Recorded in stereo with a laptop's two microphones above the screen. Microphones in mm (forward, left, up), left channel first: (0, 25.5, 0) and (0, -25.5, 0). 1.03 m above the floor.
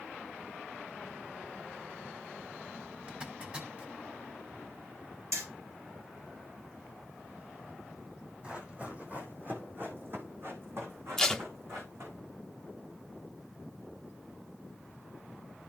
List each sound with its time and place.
3.1 s a zipper: 25° right (ahead or behind), 2.5 m
5.3 s hammering: 70° right (ahead or behind), 5 m
8.4 s running footsteps: 25° right (ahead or behind), 2 m; by 12.2 s 70° right (ahead or behind), 3.5 m
11.2 s tape being pulled: 10° left (ahead or behind), 0.6 m